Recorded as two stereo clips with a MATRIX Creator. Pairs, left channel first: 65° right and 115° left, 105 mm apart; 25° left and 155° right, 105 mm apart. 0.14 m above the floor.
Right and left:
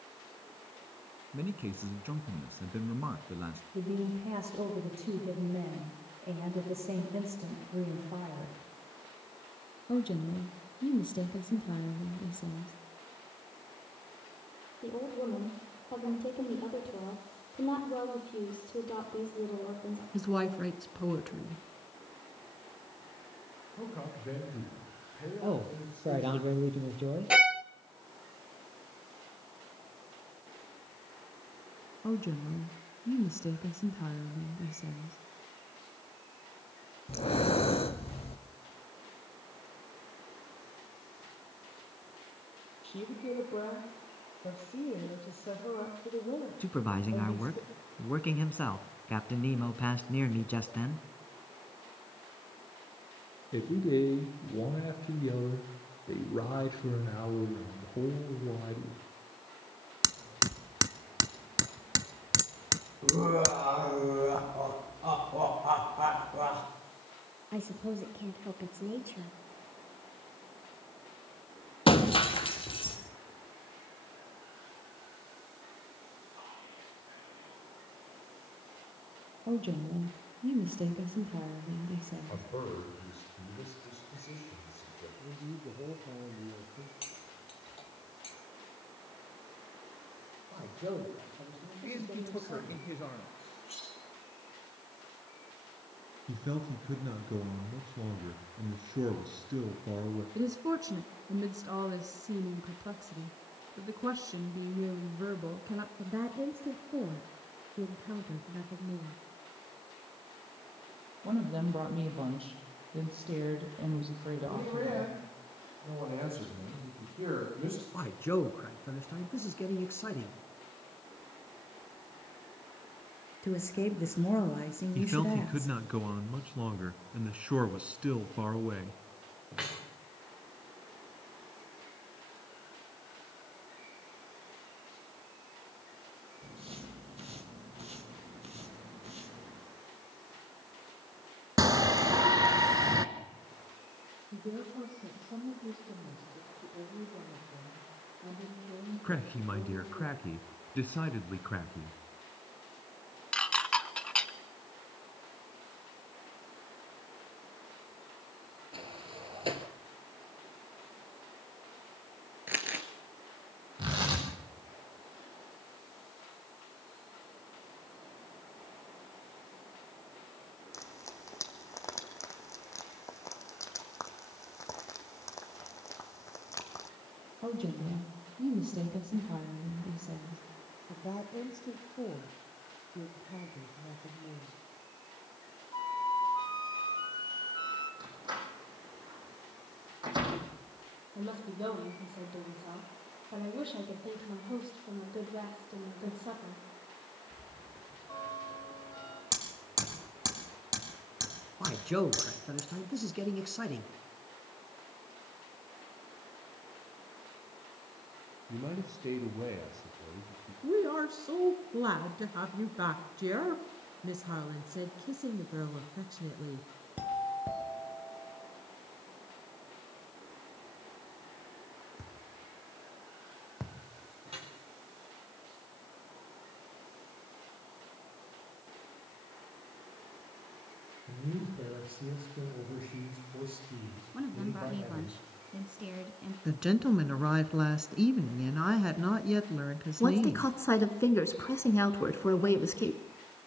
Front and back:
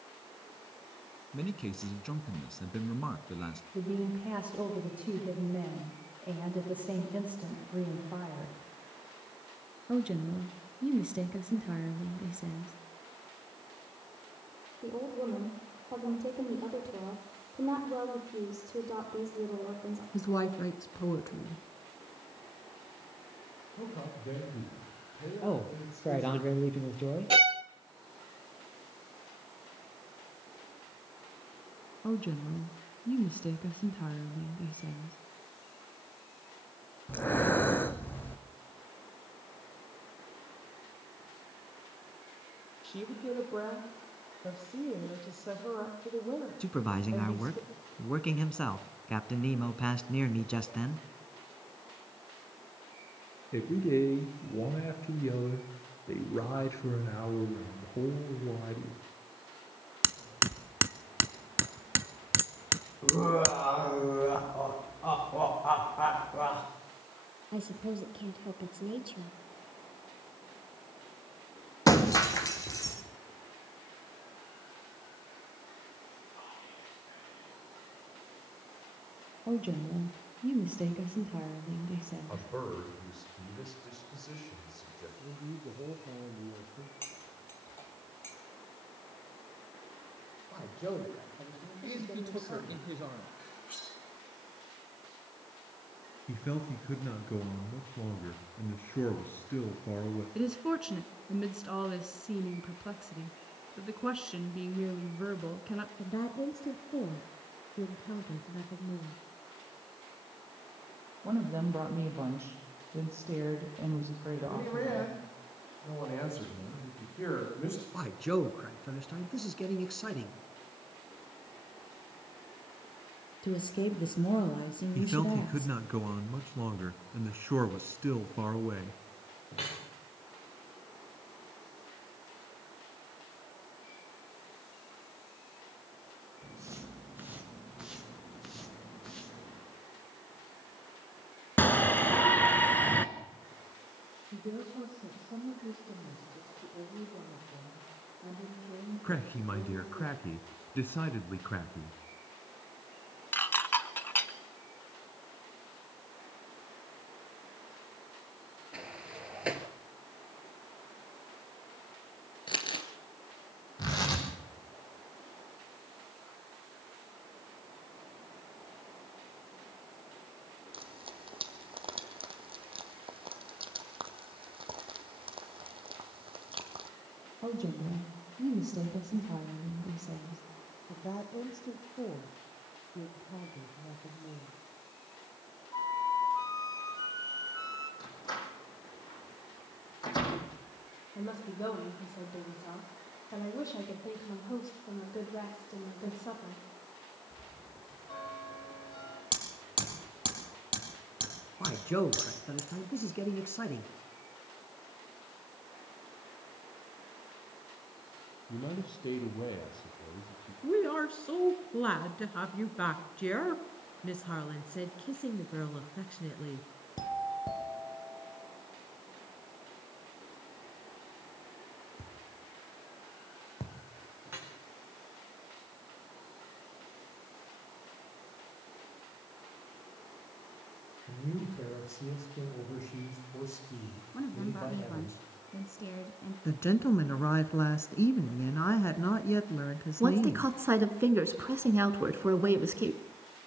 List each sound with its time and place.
1.3 s a man speaking: 95° left, 1.1 m
3.7 s a woman speaking: 125° left, 8 m
9.9 s a woman speaking: 80° right, 2 m
14.8 s a woman speaking: 100° right, 4 m
20.1 s a woman speaking: 20° left, 1.6 m
23.8 s a man speaking: 5° left, 8.5 m
25.4 s a man speaking: 100° left, 2.5 m
27.3 s a violin: 170° right, 0.6 m
32.0 s a woman speaking: 40° right, 1.2 m
37.1 s breathing: 50° right, 1.1 m
42.8 s a woman speaking: 70° right, 4 m
46.6 s a man speaking: 40° right, 1.2 m
53.5 s a man speaking: 30° right, 3 m
60.0 s hammering: 145° left, 0.5 m
63.0 s laughter: 95° left, 8 m
67.5 s a woman speaking: straight behind, 2.5 m
71.9 s breaking glass: 35° right, 4 m
76.3 s whispering: 70° left, 8.5 m
79.5 s a woman speaking: 125° left, 3 m
82.3 s a man speaking: 65° right, 6 m
85.2 s a man speaking: 160° left, 3 m
87.0 s cutlery clinking: 45° right, 2.5 m
90.5 s a man speaking: 100° left, 6.5 m
91.8 s a man speaking: 125° right, 2.5 m
93.4 s cutlery clinking: 50° right, 7 m
96.3 s a man speaking: 85° left, 2.5 m
100.3 s a woman speaking: 120° left, 1.6 m
106.0 s a woman speaking: 50° left, 1.4 m
111.2 s a woman speaking: 135° left, 5 m
114.5 s a man speaking: 85° left, 8 m
117.9 s a man speaking: 60° right, 1.6 m
123.4 s a woman speaking: 5° right, 2 m
125.0 s a man speaking: 175° left, 1.2 m
129.5 s dripping: 30° left, 8.5 m
136.4 s footsteps: 145° left, 4 m; by 139.6 s 100° left, 6 m
141.6 s a shout: 85° left, 1.4 m
144.3 s a woman speaking: 160° left, 4.5 m
149.0 s a man speaking: 15° right, 1.4 m
153.3 s dishes clattering: 5° right, 0.9 m
158.7 s a sliding door: 125° left, 2.5 m
162.5 s crumpling: 45° left, 2.5 m
163.8 s tearing paper: 70° left, 9.5 m
170.7 s frying: 130° right, 1.7 m
177.4 s a woman speaking: 150° left, 4.5 m
180.9 s a woman speaking: 25° right, 3 m
185.7 s a flute: 30° right, 2.5 m
188.0 s a door slam: 70° left, 5.5 m
191.2 s a woman speaking: 80° left, 6 m
197.3 s a bell: 15° right, 6 m
199.3 s hammering: 165° left, 4 m
201.6 s a man speaking: 25° left, 1.5 m
208.5 s a man speaking: 60° left, 3 m
210.6 s a woman speaking: 95° left, 1.9 m
217.0 s a doorbell: 45° left, 3 m
222.0 s a thud: 20° left, 2.5 m
224.2 s dripping: 135° left, 7.5 m
231.1 s a man speaking: 85° left, 7.5 m
234.1 s a woman speaking: 45° left, 1.4 m
236.4 s a woman speaking: 35° left, 1.2 m
240.0 s a woman speaking: 110° right, 1.8 m